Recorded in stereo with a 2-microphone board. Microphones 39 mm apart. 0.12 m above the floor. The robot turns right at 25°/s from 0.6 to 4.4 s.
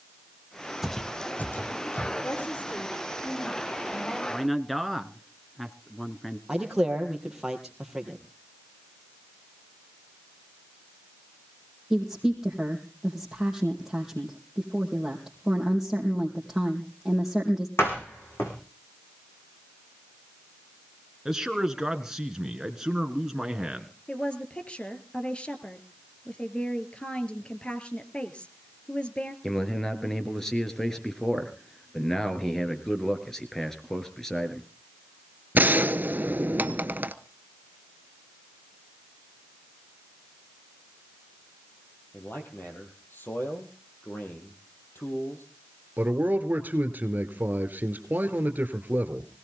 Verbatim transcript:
Let's escape cleanly. Why not Daw? Asked one friend. I declare we could fight a frigate. He would speak to her of his passionate attachment before he left for an uncertain length of time and the certain distance. As sure as God sees me, I'd sooner lose my hand. It was the picture of a shepherd with a very kind and compassionate face who was bearing. Gimlet had not been able to see his face before, but now he had a good look as he passed close beside him. In like manner, soil, grain, tools. But a world where two and two make five seems quite on a different level.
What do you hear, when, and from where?
0.8 s footsteps: 5° right (ahead or behind), 1.2 m; by 2.1 s 80° left, 2.5 m
2.2 s a woman speaking: 105° left, 6 m; by 4.2 s 155° left, 6 m
4.3 s a man speaking: 5° left (ahead or behind), 1.1 m
6.5 s a man speaking: 10° right (ahead or behind), 3.5 m
11.9 s a woman speaking: 5° right (ahead or behind), 4 m
17.8 s a door slam: 80° left, 5 m
21.2 s a man speaking: 10° right (ahead or behind), 1.7 m
24.1 s a woman speaking: 25° left (ahead or behind), 2 m
29.4 s a man speaking: 10° left (ahead or behind), 2 m
35.5 s a gunshot: 50° right (ahead or behind), 0.9 m
42.1 s a man speaking: 65° left (ahead or behind), 3.5 m
46.0 s a man speaking: 50° right (ahead or behind), 1.8 m